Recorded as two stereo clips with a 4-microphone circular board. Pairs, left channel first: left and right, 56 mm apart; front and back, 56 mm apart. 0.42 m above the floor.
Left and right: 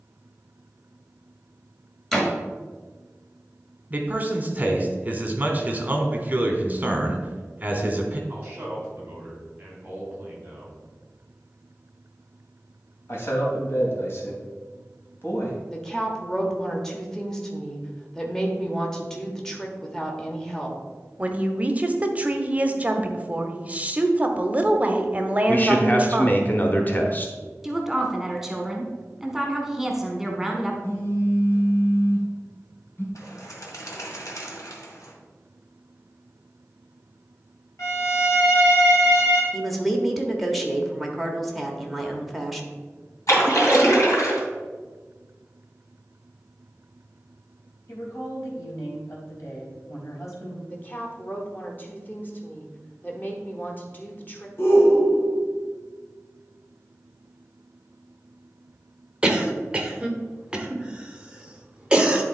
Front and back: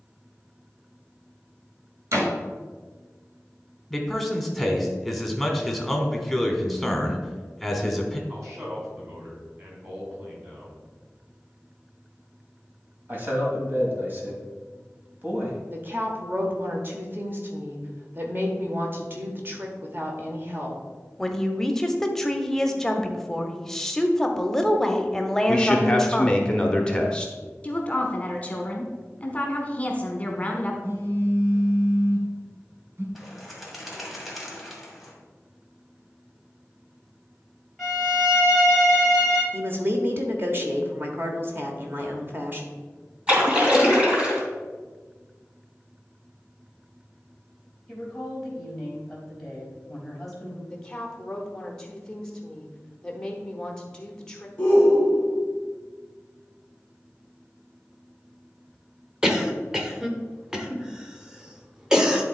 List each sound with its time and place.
2.1 s a door slam: 175° left, 1.7 m
3.9 s a man speaking: 90° right, 1.2 m
8.3 s a man speaking: 155° right, 3 m
13.1 s a man speaking: 125° left, 2.5 m
15.7 s a woman speaking: 165° left, 1.2 m
21.2 s a woman speaking: 75° right, 0.8 m
25.5 s a man speaking: 65° left, 1.0 m
27.6 s a woman speaking: 15° right, 1.2 m
30.8 s a phone buzzing: 135° left, 2 m
33.1 s a bird: 90° left, 1.5 m
37.8 s a violin: 90° left, 2.5 m
39.5 s a woman speaking: straight behind, 1.2 m
43.3 s a splash: 110° left, 3 m
47.9 s a woman speaking: 90° left, 3 m
50.7 s a woman speaking: 70° left, 1.2 m
54.6 s a shout: 60° left, 1.8 m
59.2 s a cough: 125° right, 0.9 m